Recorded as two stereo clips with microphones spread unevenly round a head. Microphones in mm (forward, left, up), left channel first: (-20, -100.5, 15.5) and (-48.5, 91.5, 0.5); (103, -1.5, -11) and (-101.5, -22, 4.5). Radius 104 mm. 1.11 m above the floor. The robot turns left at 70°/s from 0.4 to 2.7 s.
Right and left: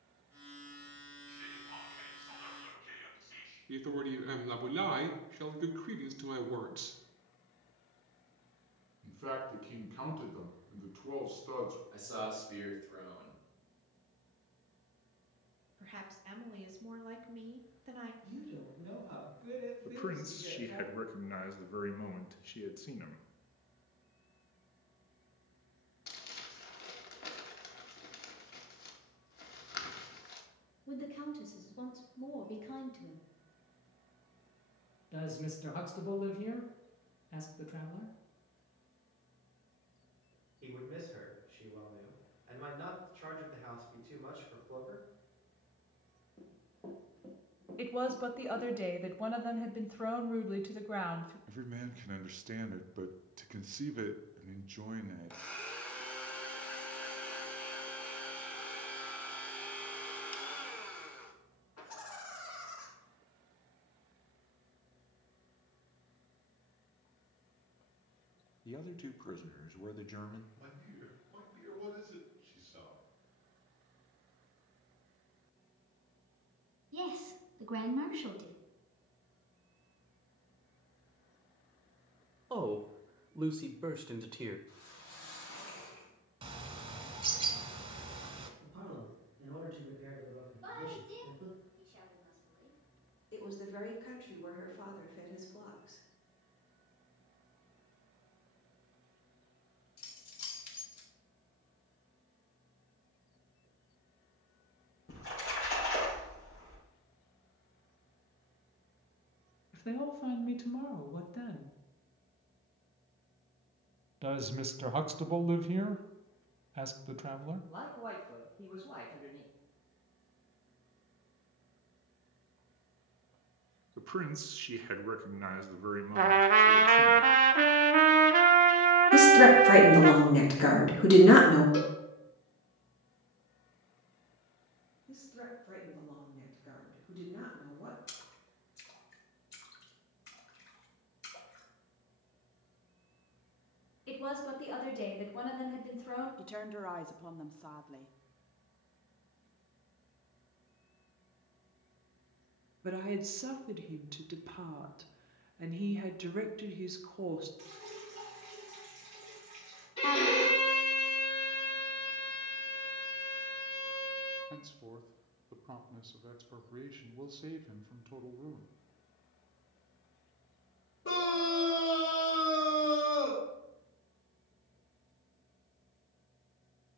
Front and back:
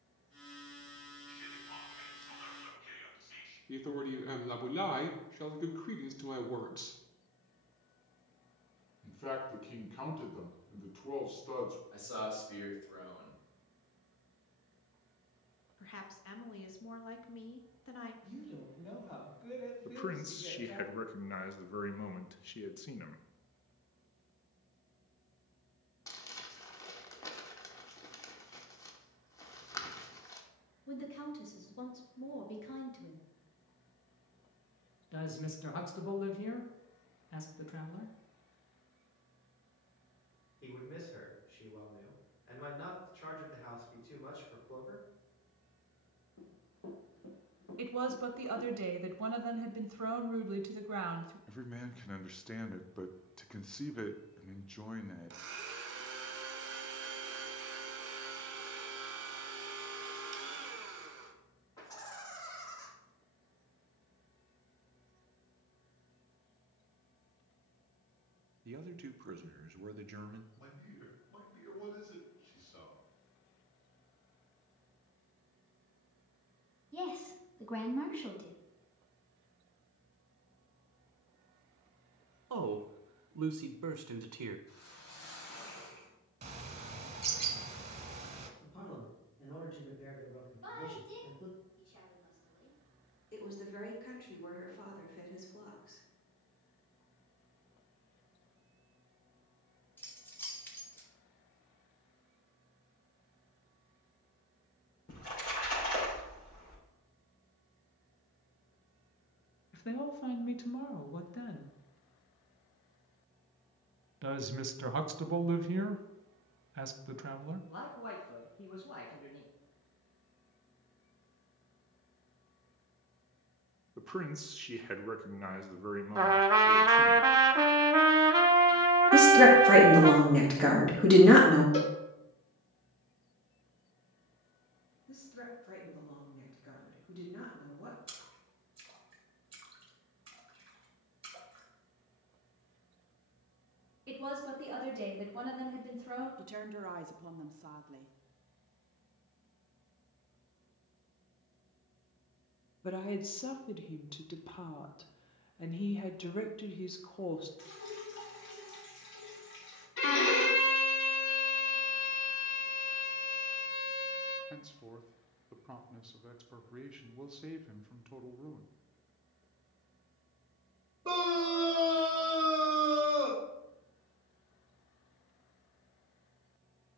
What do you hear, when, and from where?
1.3 s whispering: 95° left, 2.5 m; by 3.6 s 5° right, 2.5 m
3.7 s a man speaking: 80° left, 0.8 m
9.0 s a man speaking: 70° left, 3 m
11.9 s a man speaking: 25° left, 4 m
15.8 s a woman speaking: 35° left, 1.1 m
18.2 s a woman speaking: 70° left, 2.5 m
19.9 s a man speaking: 30° right, 0.7 m
26.1 s crumpling: 70° right, 0.9 m
30.9 s a woman speaking: 25° right, 1.8 m
35.1 s a woman speaking: 25° right, 1.1 m
40.6 s a man speaking: 45° left, 4 m
46.4 s running footsteps: 10° right, 2.5 m; by 48.7 s 30° left, 4 m
47.8 s a woman speaking: 160° right, 0.8 m
51.5 s a man speaking: 85° left, 0.5 m
55.3 s a blender: 165° right, 0.9 m
61.8 s laughter: 65° right, 3 m
68.7 s a man speaking: 145° right, 0.5 m
70.5 s a man speaking: 35° left, 4.5 m
76.9 s a woman speaking: 85° left, 1.5 m
82.5 s a man speaking: straight behind, 0.5 m
84.7 s a whoosh: 35° right, 3.5 m
86.4 s a bird: 155° left, 1.1 m
88.6 s a man speaking: 70° left, 3.5 m
90.5 s a woman speaking: 30° left, 4 m
93.3 s a woman speaking: 40° right, 3 m
100.0 s keys jangling: 75° right, 1.5 m
105.1 s a splash: 45° right, 3.5 m
109.7 s a woman speaking: 35° right, 0.9 m
114.2 s a woman speaking: 155° left, 0.7 m
117.7 s a man speaking: 5° right, 1.2 m
124.0 s a man speaking: 95° left, 0.6 m
126.2 s a trumpet: 125° left, 0.5 m
129.1 s a woman speaking: 80° right, 2 m
131.7 s a cowbell: 55° right, 1.1 m
135.1 s a woman speaking: 10° right, 2 m
138.1 s a splash: 110° right, 2.5 m
144.1 s a woman speaking: 100° right, 1.9 m
146.4 s a woman speaking: 170° right, 0.5 m
152.8 s a woman speaking: 65° left, 0.8 m
157.6 s dripping: 40° left, 1.7 m
160.0 s a violin: 20° right, 1.1 m
164.5 s a man speaking: 95° left, 0.7 m
171.1 s a scream: 105° right, 3 m